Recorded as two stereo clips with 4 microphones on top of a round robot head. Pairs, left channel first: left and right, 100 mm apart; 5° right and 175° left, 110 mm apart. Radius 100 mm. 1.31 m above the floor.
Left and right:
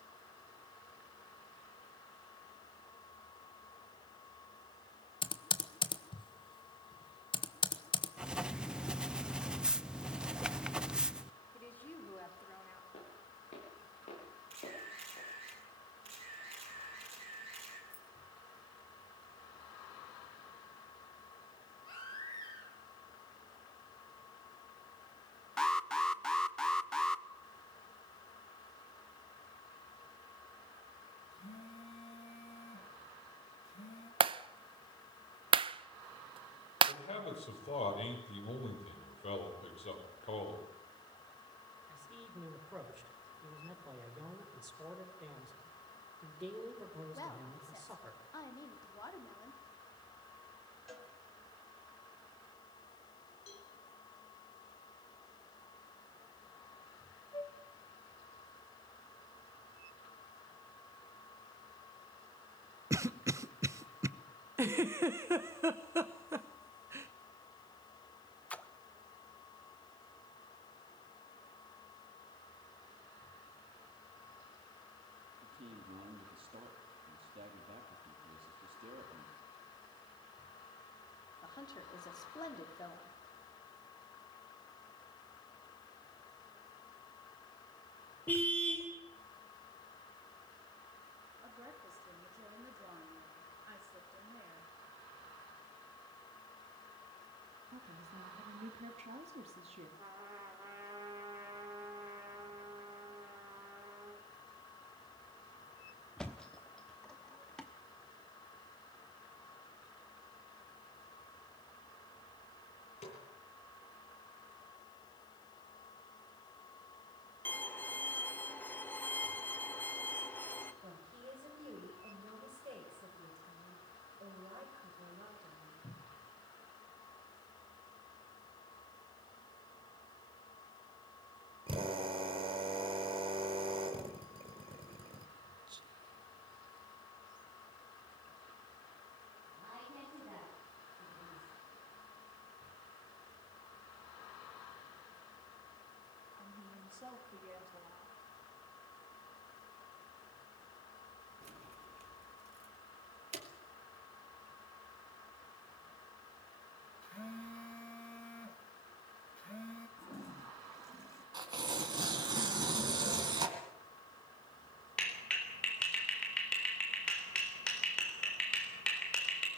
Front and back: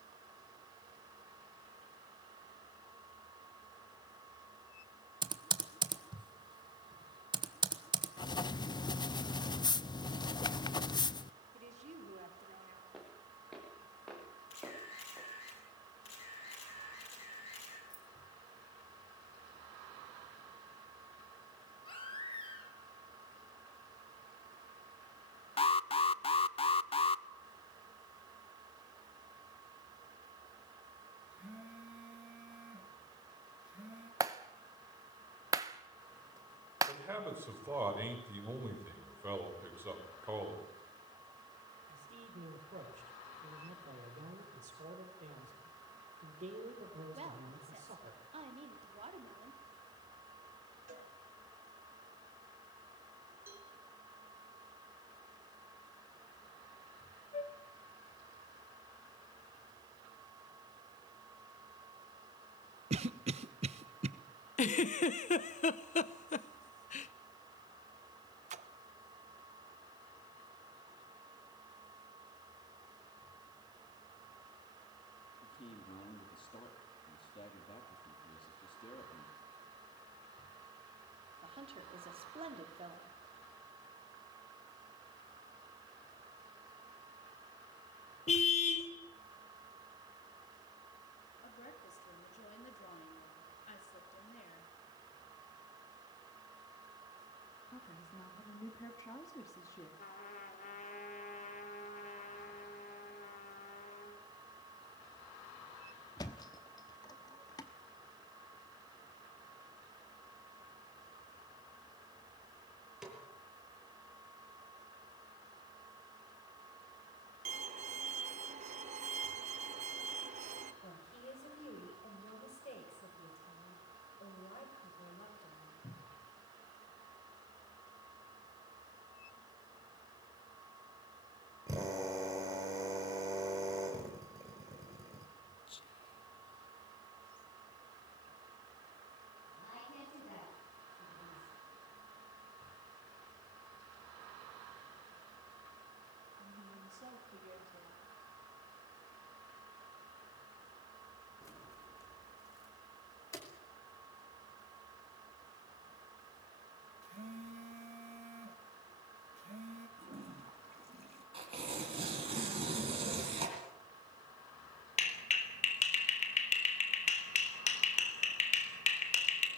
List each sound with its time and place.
5.2 s typing on a keyboard: 125° left, 1.6 m
8.2 s writing: 15° right, 0.5 m
11.5 s a woman speaking: 165° left, 3.5 m
12.9 s footsteps: 85° left, 8 m; by 15.3 s 70° left, 10 m
14.5 s a camera shutter: 50° right, 6.5 m
17.9 s keys jangling: 115° left, 5.5 m
21.9 s a baby crying: 35° left, 6.5 m
25.6 s an alarm: 10° left, 0.9 m
31.3 s a phone buzzing: 95° left, 8 m
34.2 s a clap: 120° right, 0.5 m
36.9 s a man speaking: 105° left, 7 m
41.9 s a man speaking: 170° right, 4.5 m
47.1 s a woman speaking: 145° left, 3 m
50.9 s a cowbell: straight behind, 4.5 m
53.5 s a cowbell: 105° left, 6.5 m
57.3 s a flute: 25° left, 1.0 m
62.9 s a cough: 150° right, 1.0 m
64.6 s a giggle: 20° right, 0.7 m
68.5 s a splash: 170° left, 1.1 m
75.4 s a man speaking: 55° right, 4 m
81.4 s a woman speaking: 140° left, 4 m
88.3 s a car horn: 15° left, 3 m
91.4 s a woman speaking: 25° right, 3.5 m
97.7 s a woman speaking: 75° right, 3 m
100.0 s a trumpet: 20° right, 2.5 m
106.2 s a thud: 10° left, 0.8 m
113.0 s a snare drum: 90° left, 9 m
117.5 s a violin: 165° left, 1.5 m
120.8 s a woman speaking: 40° right, 8 m
125.8 s a cupboard door: 35° left, 1.1 m
131.7 s a drill: 120° right, 4.5 m
135.7 s whispering: 45° right, 0.9 m
139.5 s a woman speaking: 20° right, 9 m
146.4 s a woman speaking: 160° right, 3.5 m
151.4 s keys jangling: 75° right, 2.5 m
157.0 s a phone buzzing: 170° left, 4 m
160.0 s a toilet flushing: 145° left, 3.5 m
161.3 s tearing paper: 135° right, 2.5 m
165.0 s a clap: 5° left, 4 m